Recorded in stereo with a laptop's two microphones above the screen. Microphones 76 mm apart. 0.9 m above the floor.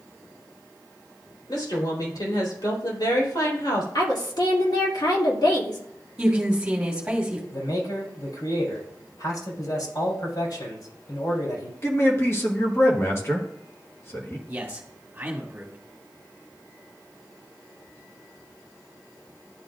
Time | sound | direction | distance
1.5 | a woman speaking | 65° left (ahead or behind) | 3 m
4.0 | a woman speaking | 65° left (ahead or behind) | 2 m
6.2 | a woman speaking | 15° right (ahead or behind) | 1.9 m
7.5 | a man speaking | 65° left (ahead or behind) | 3.5 m
11.8 | a man speaking | 35° left (ahead or behind) | 1.1 m
14.5 | a man speaking | 20° right (ahead or behind) | 1.6 m